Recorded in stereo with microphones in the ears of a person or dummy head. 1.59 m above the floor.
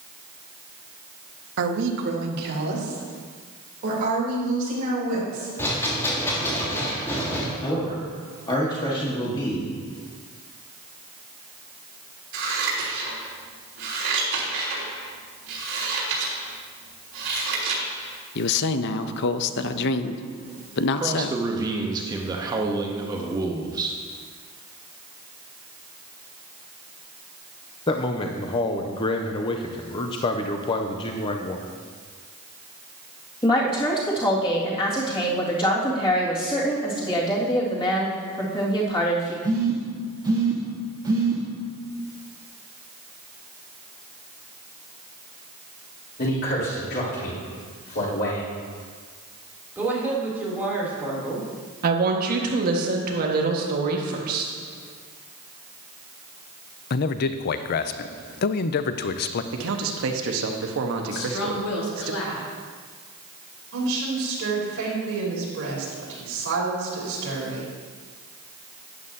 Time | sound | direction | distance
1.6 | a woman speaking | 70° right (ahead or behind) | 1.2 m
5.6 | a rattle | 15° left (ahead or behind) | 3 m
7.6 | a man speaking | 25° left (ahead or behind) | 1.6 m
12.3 | scissors | 75° right (ahead or behind) | 3.5 m
18.4 | a man speaking | 60° left (ahead or behind) | 0.7 m
21.0 | a man speaking | 20° right (ahead or behind) | 1.0 m
27.9 | a man speaking | 20° left (ahead or behind) | 0.6 m
33.4 | a woman speaking | 25° left (ahead or behind) | 2 m
39.4 | a phone buzzing | 20° right (ahead or behind) | 1.5 m
46.2 | a man speaking | 50° left (ahead or behind) | 3.5 m
49.8 | a man speaking | 10° right (ahead or behind) | 3 m
51.8 | a woman speaking | 50° right (ahead or behind) | 1.6 m
56.9 | a man speaking | 50° left (ahead or behind) | 0.5 m
59.5 | a man speaking | 70° right (ahead or behind) | 1.2 m
61.1 | a woman speaking | 85° left | 3.5 m
63.7 | a woman speaking | 75° right (ahead or behind) | 4 m